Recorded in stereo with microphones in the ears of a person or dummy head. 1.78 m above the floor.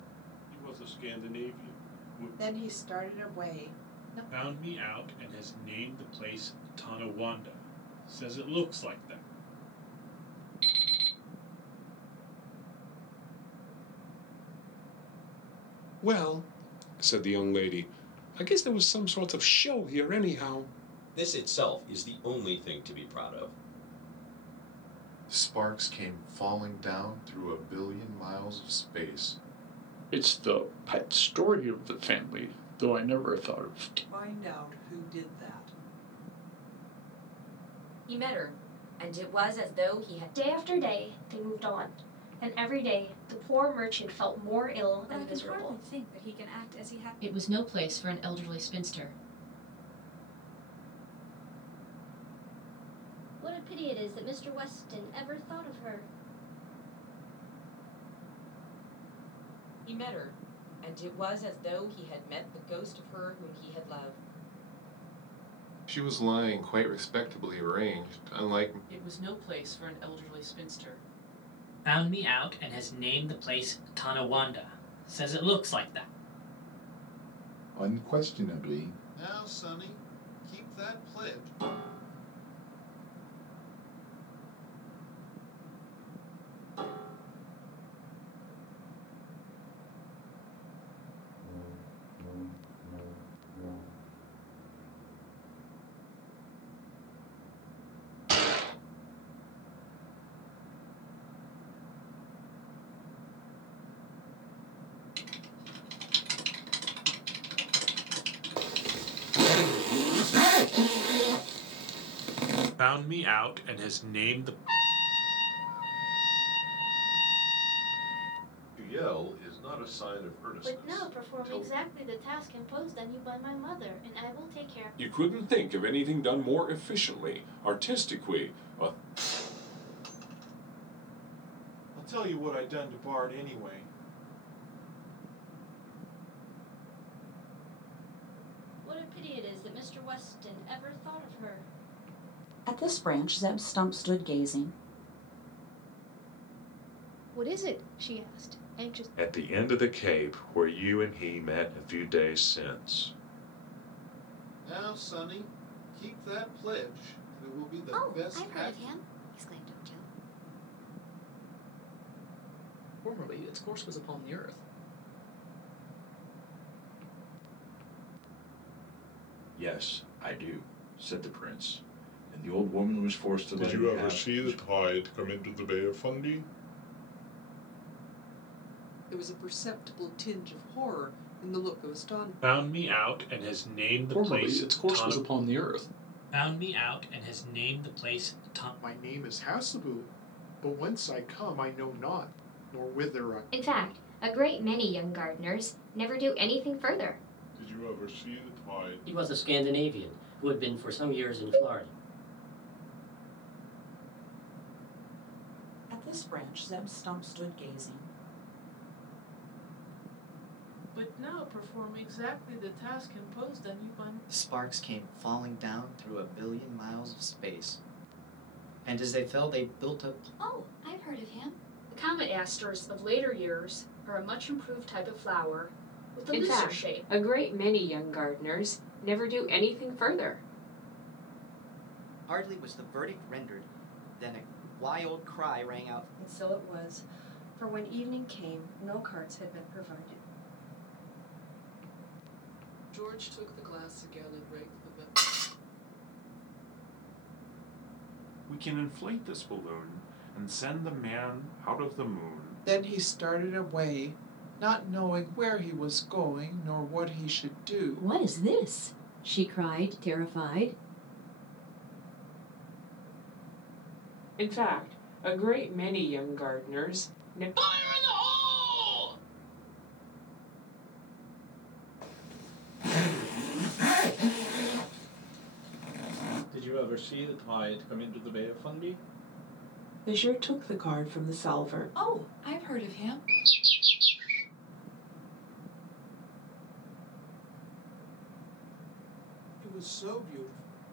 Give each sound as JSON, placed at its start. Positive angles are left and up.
{"t": 0.5, "sound": "a man speaking", "side_deg": 40, "distance_m": 1.0}
{"t": 2.4, "sound": "a woman speaking", "side_deg": -45, "distance_m": 1.0}
{"t": 4.3, "sound": "a man speaking", "side_deg": -55, "distance_m": 1.7}
{"t": 10.6, "sound": "an alarm clock", "side_deg": -55, "distance_m": 1.8}
{"t": 16.0, "sound": "a man speaking", "side_deg": 50, "distance_m": 0.6}
{"t": 21.1, "sound": "a man speaking", "side_deg": 55, "distance_m": 0.8}
{"t": 25.3, "sound": "a man speaking", "side_deg": -60, "distance_m": 1.6}
{"t": 30.1, "sound": "a man speaking", "side_deg": -30, "distance_m": 0.6}
{"t": 34.1, "sound": "a woman speaking", "side_deg": -75, "distance_m": 1.6}
{"t": 38.1, "sound": "a woman speaking", "side_deg": -60, "distance_m": 1.4}
{"t": 40.4, "sound": "a woman speaking", "side_deg": -75, "distance_m": 1.4}
{"t": 45.1, "sound": "a woman speaking", "side_deg": -65, "distance_m": 1.1}
{"t": 47.2, "sound": "a woman speaking", "side_deg": -45, "distance_m": 1.8}
{"t": 53.4, "sound": "a woman speaking", "side_deg": -25, "distance_m": 1.0}
{"t": 59.9, "sound": "a woman speaking", "side_deg": 40, "distance_m": 0.7}
{"t": 65.9, "sound": "a man speaking", "side_deg": -65, "distance_m": 0.9}
{"t": 68.9, "sound": "a woman speaking", "side_deg": -75, "distance_m": 2.0}
{"t": 71.8, "sound": "a man speaking", "side_deg": 45, "distance_m": 0.9}
{"t": 77.8, "sound": "a man speaking", "side_deg": -60, "distance_m": 0.7}
{"t": 79.2, "sound": "a man speaking", "side_deg": 65, "distance_m": 1.1}
{"t": 81.6, "sound": "a piano", "side_deg": -30, "distance_m": 1.3}
{"t": 86.8, "sound": "a piano", "side_deg": -70, "distance_m": 1.3}
{"t": 91.4, "sound": "a whoosh", "side_deg": -50, "distance_m": 1.2}
{"t": 98.3, "sound": "a gunshot", "side_deg": -45, "distance_m": 1.5}
{"t": 105.2, "sound": "writing", "side_deg": -45, "distance_m": 1.7}
{"t": 108.6, "sound": "a zipper", "side_deg": -30, "distance_m": 0.6}
{"t": 112.8, "sound": "a man speaking", "side_deg": -75, "distance_m": 0.5}
{"t": 114.7, "sound": "a trumpet", "side_deg": 25, "distance_m": 0.9}
{"t": 118.8, "sound": "a man speaking", "side_deg": -15, "distance_m": 1.0}
{"t": 120.6, "sound": "a woman speaking", "side_deg": -35, "distance_m": 1.0}
{"t": 125.0, "sound": "a man speaking", "side_deg": -50, "distance_m": 1.0}
{"t": 129.2, "sound": "a gunshot", "side_deg": -45, "distance_m": 1.7}
{"t": 131.9, "sound": "a man speaking", "side_deg": -55, "distance_m": 1.0}
{"t": 138.8, "sound": "a woman speaking", "side_deg": -35, "distance_m": 1.6}
{"t": 142.7, "sound": "a woman speaking", "side_deg": 15, "distance_m": 0.7}
{"t": 147.3, "sound": "a woman speaking", "side_deg": -20, "distance_m": 0.5}
{"t": 149.2, "sound": "a man speaking", "side_deg": 75, "distance_m": 0.8}
{"t": 154.6, "sound": "a man speaking", "side_deg": -55, "distance_m": 0.9}
{"t": 157.9, "sound": "a woman speaking", "side_deg": -75, "distance_m": 0.6}
{"t": 163.0, "sound": "a man speaking", "side_deg": 50, "distance_m": 0.7}
{"t": 169.6, "sound": "a man speaking", "side_deg": -65, "distance_m": 1.4}
{"t": 173.6, "sound": "a man speaking", "side_deg": 65, "distance_m": 0.8}
{"t": 179.1, "sound": "a woman speaking", "side_deg": 50, "distance_m": 0.7}
{"t": 182.4, "sound": "a man speaking", "side_deg": -20, "distance_m": 0.9}
{"t": 184.1, "sound": "a man speaking", "side_deg": -20, "distance_m": 0.6}
{"t": 186.3, "sound": "a man speaking", "side_deg": 55, "distance_m": 0.9}
{"t": 188.8, "sound": "a man speaking", "side_deg": 55, "distance_m": 0.7}
{"t": 193.5, "sound": "a woman speaking", "side_deg": 0, "distance_m": 0.9}
{"t": 197.6, "sound": "a man speaking", "side_deg": 20, "distance_m": 1.0}
{"t": 199.1, "sound": "a man speaking", "side_deg": -70, "distance_m": 1.9}
{"t": 201.5, "sound": "a cowbell", "side_deg": -60, "distance_m": 1.5}
{"t": 205.9, "sound": "a woman speaking", "side_deg": -40, "distance_m": 0.8}
{"t": 210.9, "sound": "a woman speaking", "side_deg": -70, "distance_m": 1.5}
{"t": 214.3, "sound": "a man speaking", "side_deg": -75, "distance_m": 1.0}
{"t": 220.4, "sound": "a woman speaking", "side_deg": 15, "distance_m": 1.3}
{"t": 221.9, "sound": "a woman speaking", "side_deg": -60, "distance_m": 1.6}
{"t": 226.3, "sound": "a woman speaking", "side_deg": 10, "distance_m": 1.0}
{"t": 232.3, "sound": "a man speaking", "side_deg": -65, "distance_m": 0.7}
{"t": 236.2, "sound": "a woman speaking", "side_deg": -70, "distance_m": 1.8}
{"t": 242.9, "sound": "a woman speaking", "side_deg": -70, "distance_m": 1.7}
{"t": 245.2, "sound": "dishes clattering", "side_deg": -50, "distance_m": 1.6}
{"t": 248.5, "sound": "a man speaking", "side_deg": -60, "distance_m": 0.6}
{"t": 252.7, "sound": "a woman speaking", "side_deg": -55, "distance_m": 0.8}
{"t": 258.0, "sound": "a woman speaking", "side_deg": -50, "distance_m": 0.5}
{"t": 264.4, "sound": "a woman speaking", "side_deg": 15, "distance_m": 1.0}
{"t": 267.6, "sound": "a man speaking", "side_deg": -50, "distance_m": 1.2}
{"t": 272.0, "sound": "a zipper", "side_deg": 40, "distance_m": 1.0}
{"t": 276.5, "sound": "a man speaking", "side_deg": -75, "distance_m": 0.6}
{"t": 280.1, "sound": "a woman speaking", "side_deg": -65, "distance_m": 1.1}
{"t": 281.9, "sound": "a woman speaking", "side_deg": 25, "distance_m": 1.0}
{"t": 283.3, "sound": "a bird", "side_deg": -25, "distance_m": 0.9}
{"t": 289.6, "sound": "a woman speaking", "side_deg": -70, "distance_m": 2.0}